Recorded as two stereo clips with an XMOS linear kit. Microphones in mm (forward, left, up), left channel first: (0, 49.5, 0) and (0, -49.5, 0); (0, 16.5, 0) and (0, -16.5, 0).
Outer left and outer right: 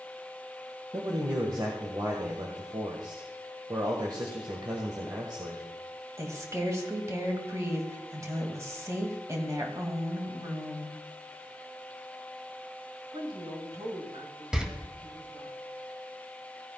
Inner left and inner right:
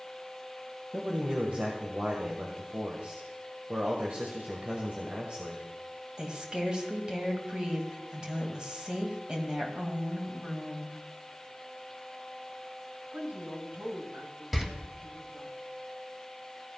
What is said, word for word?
Nobody knew exactly why they had left the forest, where all their sisters and cousins and aunts lived. They scarcely dared breathe until it was safe in their own room. Quindi ho paura di te, Giulia.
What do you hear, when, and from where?
0.9 s a man speaking: 45° right (ahead or behind), 1.6 m
6.2 s a woman speaking: 30° right (ahead or behind), 2 m
13.1 s a woman speaking: 65° right (ahead or behind), 2.5 m
14.5 s a door slam: 5° right (ahead or behind), 1.2 m